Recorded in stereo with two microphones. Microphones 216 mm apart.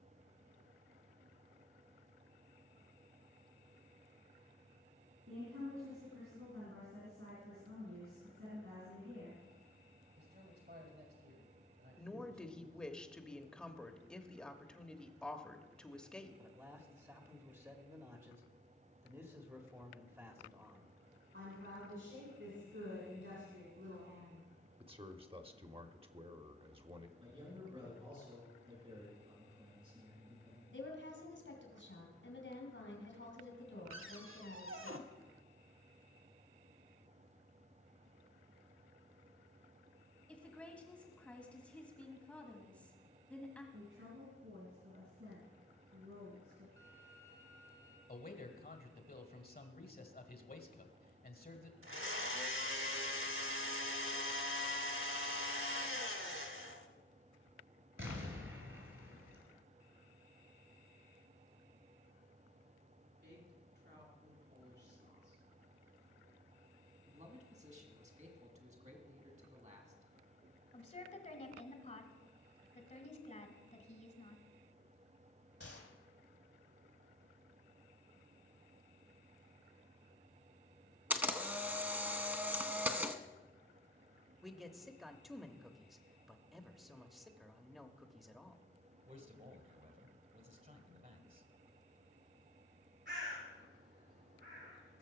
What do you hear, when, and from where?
5.3 s a woman speaking: 75° right (ahead or behind), 4.5 m
10.2 s a man speaking: 50° right (ahead or behind), 2 m
12.0 s a woman speaking: 5° left (ahead or behind), 0.9 m
16.4 s a man speaking: 10° right (ahead or behind), 1.5 m
21.3 s a woman speaking: 65° right (ahead or behind), 2.5 m
24.8 s a man speaking: 25° right (ahead or behind), 0.9 m
27.2 s a man speaking: 25° right (ahead or behind), 5 m
30.7 s a woman speaking: 65° left (ahead or behind), 3.5 m
33.9 s a cupboard door: 70° right (ahead or behind), 1.0 m
40.3 s a woman speaking: 5° left (ahead or behind), 1.8 m
43.7 s a woman speaking: 70° right (ahead or behind), 2.5 m
46.8 s a violin: 70° right (ahead or behind), 3 m
48.1 s a man speaking: 45° left (ahead or behind), 1.5 m
51.8 s a blender: 70° right (ahead or behind), 1.1 m
58.0 s an explosion: 80° right, 3 m
63.2 s a woman speaking: 55° right (ahead or behind), 4.5 m
67.1 s a man speaking: 35° right (ahead or behind), 2 m
70.7 s a woman speaking: 35° left (ahead or behind), 1.4 m
75.6 s a gunshot: 85° left, 2.0 m
81.1 s a camera shutter: 10° right (ahead or behind), 0.7 m
84.4 s a man speaking: centre (ahead or behind), 0.9 m
89.1 s a man speaking: 40° right (ahead or behind), 1.8 m
93.0 s a bird: 55° right (ahead or behind), 5.5 m